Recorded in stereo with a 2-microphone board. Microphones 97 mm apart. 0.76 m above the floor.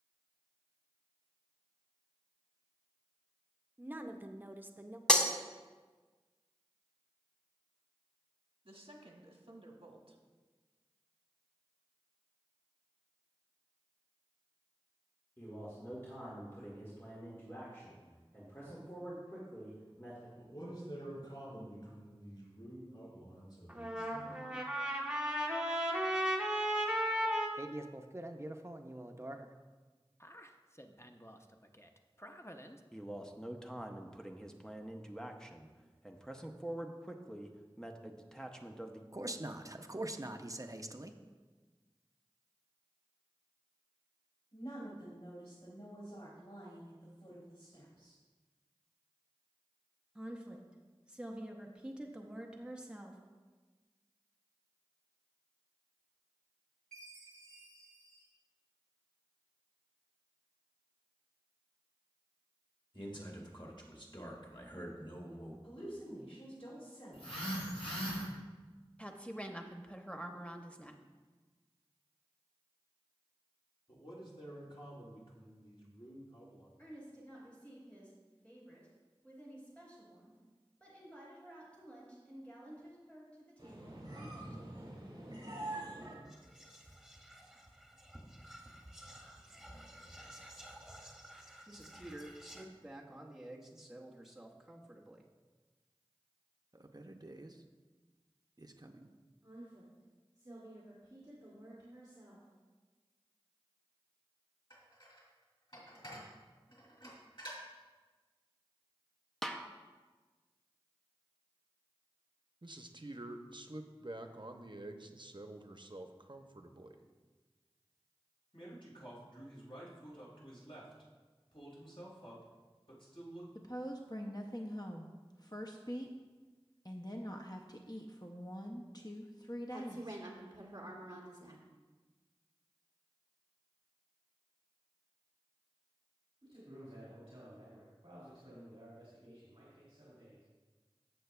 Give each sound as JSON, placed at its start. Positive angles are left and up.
{"t": 3.8, "sound": "a woman speaking", "side_deg": -20, "distance_m": 0.5}
{"t": 5.1, "sound": "breaking glass", "side_deg": 10, "distance_m": 0.7}
{"t": 8.7, "sound": "a woman speaking", "side_deg": -70, "distance_m": 1.3}
{"t": 15.4, "sound": "a man speaking", "side_deg": 25, "distance_m": 1.8}
{"t": 20.4, "sound": "a man speaking", "side_deg": 60, "distance_m": 4.5}
{"t": 23.7, "sound": "a trumpet", "side_deg": -10, "distance_m": 1.0}
{"t": 27.6, "sound": "a man speaking", "side_deg": -25, "distance_m": 0.5}
{"t": 30.2, "sound": "a man speaking", "side_deg": 30, "distance_m": 0.5}
{"t": 32.9, "sound": "a man speaking", "side_deg": 5, "distance_m": 0.7}
{"t": 39.1, "sound": "a man speaking", "side_deg": -35, "distance_m": 0.5}
{"t": 44.5, "sound": "a woman speaking", "side_deg": 65, "distance_m": 4.0}
{"t": 50.1, "sound": "a woman speaking", "side_deg": -10, "distance_m": 0.8}
{"t": 56.9, "sound": "a chime", "side_deg": 10, "distance_m": 4.5}
{"t": 62.9, "sound": "a man speaking", "side_deg": 55, "distance_m": 1.5}
{"t": 65.6, "sound": "a woman speaking", "side_deg": 75, "distance_m": 4.0}
{"t": 67.1, "sound": "a phone buzzing", "side_deg": 85, "distance_m": 2.5}
{"t": 69.0, "sound": "a woman speaking", "side_deg": 15, "distance_m": 0.7}
{"t": 73.9, "sound": "a man speaking", "side_deg": 65, "distance_m": 2.0}
{"t": 76.8, "sound": "a woman speaking", "side_deg": 15, "distance_m": 3.5}
{"t": 83.6, "sound": "a squeak", "side_deg": -50, "distance_m": 3.5}
{"t": 86.2, "sound": "whispering", "side_deg": 5, "distance_m": 1.1}
{"t": 91.7, "sound": "a man speaking", "side_deg": -5, "distance_m": 1.2}
{"t": 96.7, "sound": "a man speaking", "side_deg": -45, "distance_m": 0.6}
{"t": 99.4, "sound": "a woman speaking", "side_deg": -40, "distance_m": 2.0}
{"t": 104.7, "sound": "dishes clattering", "side_deg": 55, "distance_m": 2.5}
{"t": 109.4, "sound": "a snare drum", "side_deg": 5, "distance_m": 0.6}
{"t": 112.6, "sound": "a man speaking", "side_deg": -55, "distance_m": 0.6}
{"t": 118.5, "sound": "a man speaking", "side_deg": 70, "distance_m": 4.5}
{"t": 123.5, "sound": "a woman speaking", "side_deg": 45, "distance_m": 0.5}
{"t": 129.7, "sound": "a woman speaking", "side_deg": -40, "distance_m": 2.5}
{"t": 136.4, "sound": "a man speaking", "side_deg": -60, "distance_m": 2.5}